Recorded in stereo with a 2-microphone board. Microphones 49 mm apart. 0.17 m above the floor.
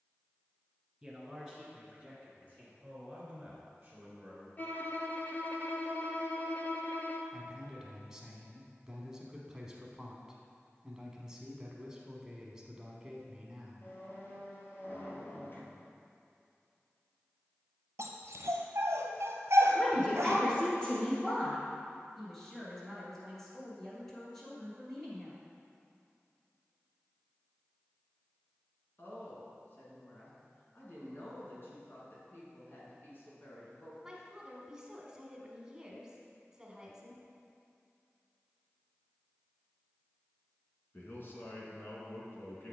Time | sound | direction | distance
1.0 | a man speaking | 5° right (ahead or behind) | 1.5 m
2.8 | a man speaking | 25° right (ahead or behind) | 2.5 m
4.6 | a violin | 40° left (ahead or behind) | 0.7 m
7.3 | a man speaking | 10° right (ahead or behind) | 1.0 m
13.8 | a squeak | 45° left (ahead or behind) | 1.5 m
18.0 | a dog barking | 70° right (ahead or behind) | 0.8 m
19.8 | a woman speaking | 10° left (ahead or behind) | 1.5 m
22.2 | a woman speaking | 10° left (ahead or behind) | 2.5 m
29.0 | a woman speaking | 50° left (ahead or behind) | 2 m
34.0 | a woman speaking | 15° right (ahead or behind) | 1.1 m
40.9 | a man speaking | 50° left (ahead or behind) | 1.6 m